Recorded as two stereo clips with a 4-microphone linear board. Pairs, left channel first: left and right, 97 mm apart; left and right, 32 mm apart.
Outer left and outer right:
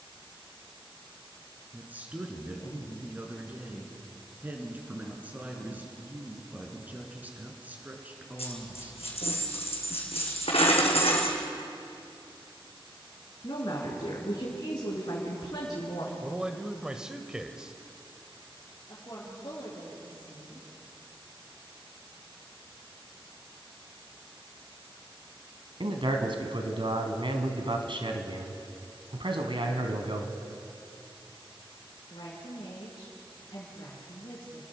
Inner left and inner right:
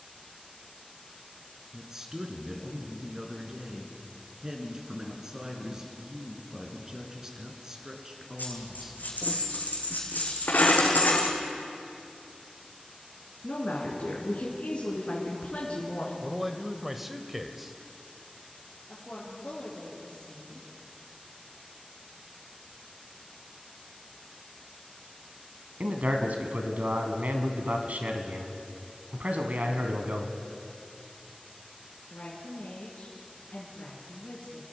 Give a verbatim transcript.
It stood in it only the other day, henned from outsiders' view by the judge's outstretched arms. No matter, dear. We can easily find you plenty more. What'll I do with my suitcase? A form full of it, it seems. In the darkness before the dawn, the man moved about the shed again, and presently I heard him go. Ripe in age and bright in wisdom.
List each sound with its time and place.
1.7 s a woman speaking: 20° right (ahead or behind), 3 m
8.4 s a dropped coin: 85° left, 3.5 m
13.4 s a woman speaking: 45° left (ahead or behind), 3.5 m
16.2 s a man speaking: 10° right (ahead or behind), 1.1 m
18.9 s a woman speaking: 40° left (ahead or behind), 5.5 m
25.8 s a man speaking: 60° right (ahead or behind), 2 m
32.1 s a woman speaking: 50° left (ahead or behind), 5 m